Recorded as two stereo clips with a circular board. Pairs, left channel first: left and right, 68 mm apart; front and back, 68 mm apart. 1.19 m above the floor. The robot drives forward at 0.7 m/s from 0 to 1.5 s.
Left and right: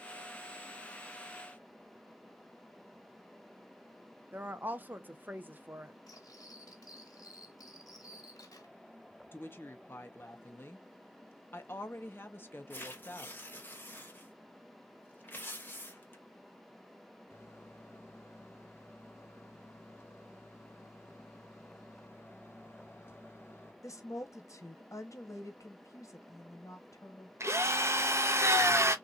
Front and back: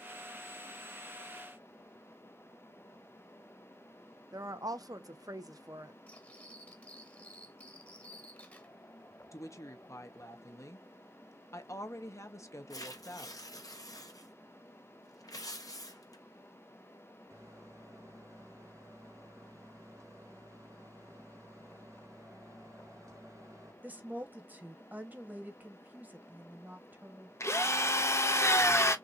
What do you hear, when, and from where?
4.3 s a woman speaking: 155° right, 0.8 m
6.1 s cutlery clinking: 65° left, 1.3 m
9.3 s a woman speaking: 35° left, 1.1 m
12.7 s tearing paper: 30° left, 1.2 m
17.3 s a microwave: 145° left, 1.1 m
23.8 s a woman speaking: 120° left, 1.1 m
27.4 s a drill: 45° right, 0.8 m